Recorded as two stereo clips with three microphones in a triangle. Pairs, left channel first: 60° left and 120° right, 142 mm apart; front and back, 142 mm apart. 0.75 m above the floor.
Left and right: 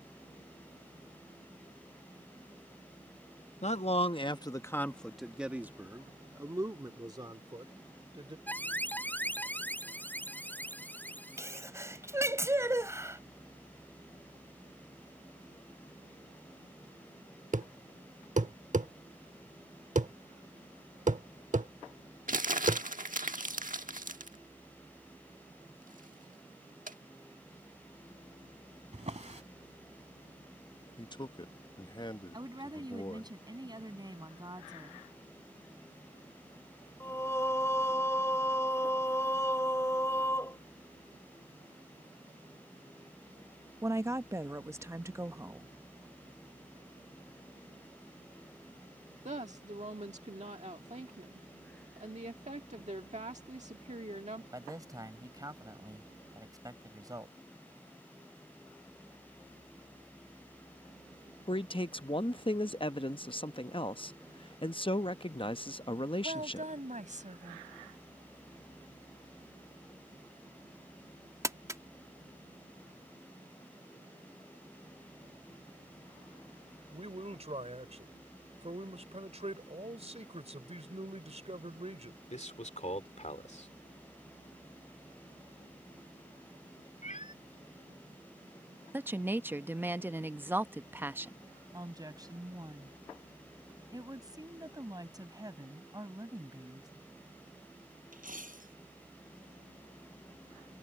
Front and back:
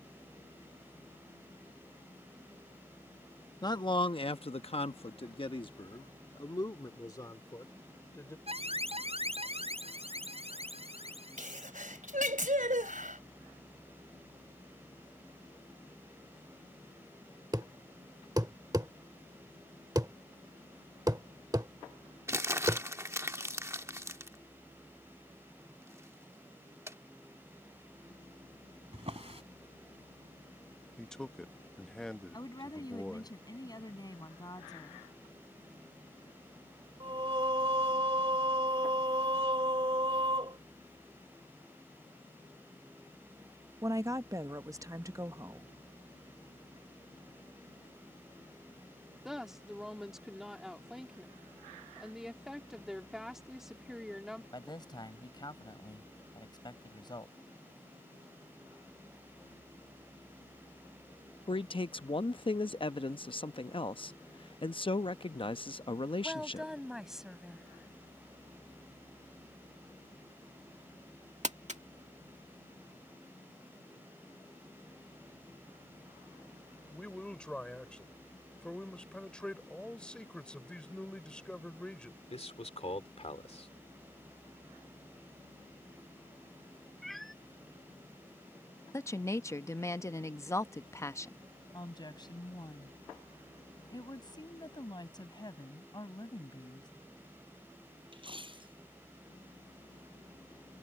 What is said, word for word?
Not long after the conflict at Gettysburg, a movement was on foot to de- He took it and handed it to the boy. I would rather you had mentioned any other name on God's earth. When I got better, it was time to go home. Thus, the Romans could not outflank him, and the effect of their vastly superior number. By this time, he confidently had expected result. Where he takes one thing as evidence of something else, and so recognizes a relationship. Well done, my servant. We will try action, for we must penetrate all secrets of these newly discovered regions. This was called Pallas. Such a nature demanded an exalted passion. Objection one. It would seem that the lights of heaven are living beings.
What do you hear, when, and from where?
3.6 s a man speaking: 55° left; by 8.4 s 65° right
8.5 s an alarm: 140° left
11.4 s a sneeze: 170° left
17.5 s a thud: 120° right
22.3 s crumpling: 110° right
28.9 s a drawer: 145° right
31.0 s a man speaking: 85° left
32.3 s a woman speaking: 60° right
37.0 s singing: 130° left
43.8 s a woman speaking: 155° right
49.2 s a woman speaking: 95° right
54.5 s a man speaking: 55° right
61.5 s a man speaking: 30° left
66.2 s a woman speaking: 95° right
71.4 s crumpling: straight behind
76.9 s a man speaking: 80° right
82.3 s a man speaking: 35° left
87.0 s a cat meowing: 90° left
88.9 s a woman speaking: 55° right
91.7 s a woman speaking: 55° right
98.1 s a dropped coin: 130° right